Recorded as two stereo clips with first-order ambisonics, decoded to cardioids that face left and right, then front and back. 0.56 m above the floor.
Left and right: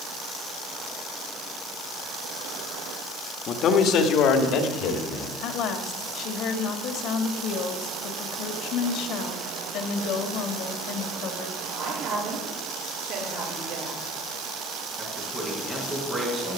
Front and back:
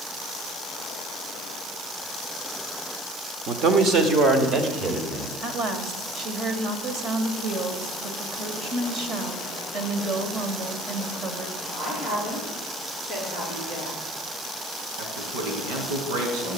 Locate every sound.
3.5 s a man speaking: 135° left, 1.5 m; by 5.3 s 120° left, 3 m
5.4 s a woman speaking: 130° left, 2 m
11.7 s a woman speaking: 125° right, 8.5 m
15.0 s a man speaking: 170° right, 5.5 m